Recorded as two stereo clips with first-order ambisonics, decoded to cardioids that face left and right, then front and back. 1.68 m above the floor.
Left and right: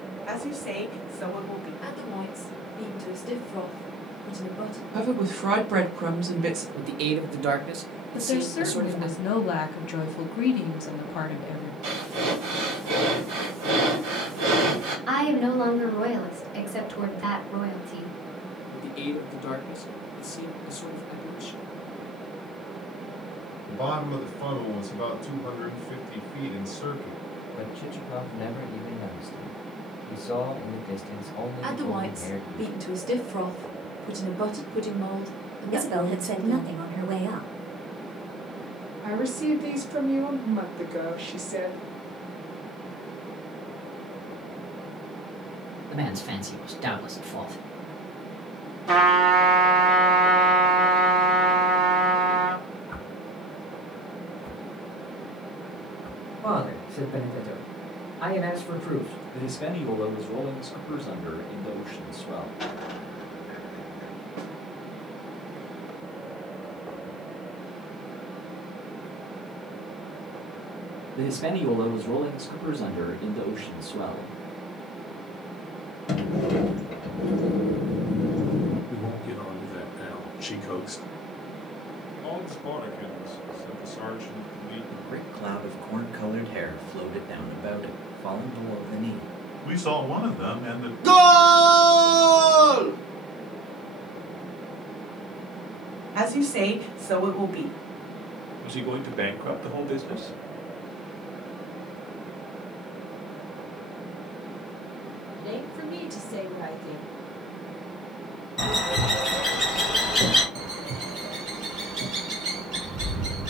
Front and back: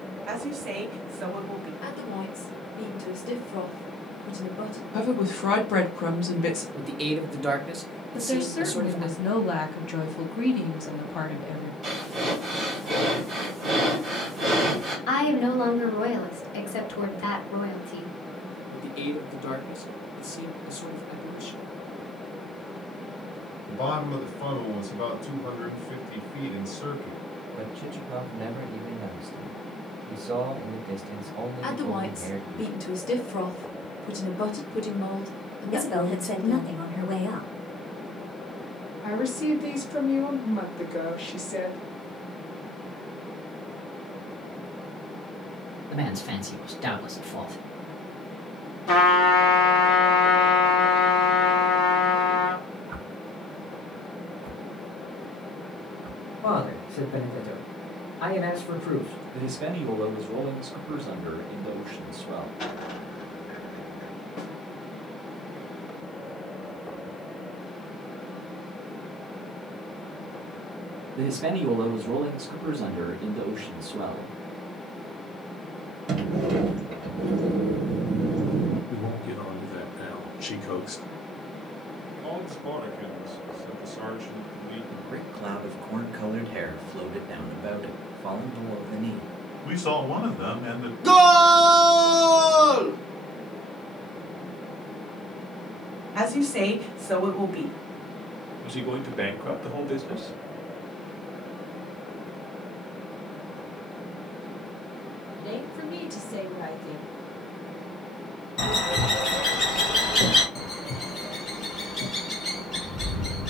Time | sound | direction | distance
0.3 | a woman speaking | 165° right | 0.7 m
1.8 | a woman speaking | 10° left | 0.6 m
4.9 | a woman speaking | 40° right | 0.6 m
6.8 | a man speaking | 95° right | 0.5 m
8.2 | a woman speaking | 60° left | 0.6 m
11.8 | breathing | 105° right | 1.1 m
15.1 | a woman speaking | 20° right | 1.2 m
18.7 | a man speaking | 35° left | 0.9 m
23.7 | a man speaking | 40° right | 1.7 m
27.6 | a man speaking | 130° left | 0.8 m
31.6 | a woman speaking | 35° right | 1.0 m
35.7 | a woman speaking | 75° right | 0.7 m
39.0 | a woman speaking | 50° right | 1.2 m
45.9 | a man speaking | 65° right | 1.2 m
48.9 | a trumpet | 30° right | 1.2 m
52.9 | a whoosh | 150° right | 0.7 m
56.4 | a man speaking | 10° right | 1.1 m
59.3 | a man speaking | 160° left | 0.7 m
62.6 | a dropped coin | 10° left | 1.8 m
64.4 | a snare drum | 65° right | 0.7 m
71.2 | a man speaking | 130° right | 0.8 m
76.1 | a sliding door | 145° left | 0.8 m
78.9 | a man speaking | 20° left | 0.5 m
82.2 | a man speaking | 110° left | 0.7 m
84.9 | a man speaking | 120° right | 0.7 m
89.6 | a man speaking | 20° right | 1.4 m
91.0 | a shout | 90° right | 0.7 m
96.2 | a woman speaking | 95° right | 1.3 m
98.6 | a man speaking | 90° right | 0.8 m
105.4 | a woman speaking | 35° right | 1.7 m
108.6 | a bird | 15° left | 1.4 m
110.5 | a bird | 70° right | 1.0 m